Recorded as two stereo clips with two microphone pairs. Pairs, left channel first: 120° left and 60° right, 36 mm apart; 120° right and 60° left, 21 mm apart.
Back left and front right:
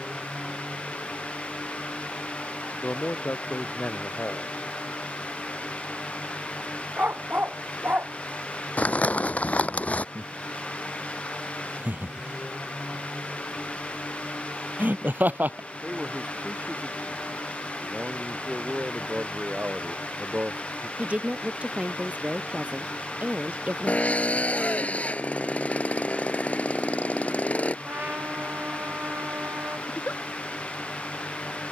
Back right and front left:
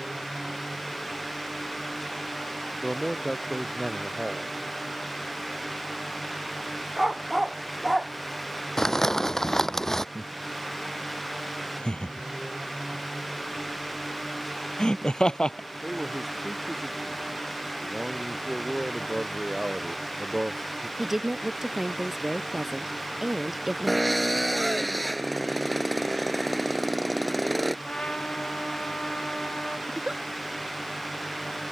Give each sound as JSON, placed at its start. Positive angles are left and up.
{"t": 2.8, "sound": "a man speaking", "azimuth_deg": 150}
{"t": 7.0, "sound": "a dog barking", "azimuth_deg": -25}
{"t": 8.8, "sound": "crumpling", "azimuth_deg": 170}
{"t": 10.2, "sound": "laughter", "azimuth_deg": -80}
{"t": 15.8, "sound": "a man speaking", "azimuth_deg": -15}
{"t": 21.0, "sound": "a woman speaking", "azimuth_deg": -15}
{"t": 23.9, "sound": "a drill", "azimuth_deg": 150}
{"t": 27.9, "sound": "a trumpet", "azimuth_deg": -90}
{"t": 29.9, "sound": "a giggle", "azimuth_deg": 95}